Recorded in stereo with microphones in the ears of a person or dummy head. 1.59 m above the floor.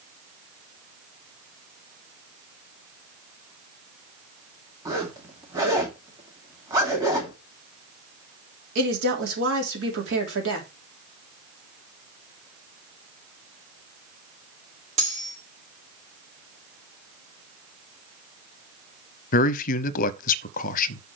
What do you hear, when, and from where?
4.8 s a zipper: 20° right (ahead or behind), 2.5 m
8.8 s a woman speaking: 80° right, 3 m
15.0 s cutlery clinking: 40° right (ahead or behind), 3 m
19.3 s a man speaking: 50° left (ahead or behind), 0.8 m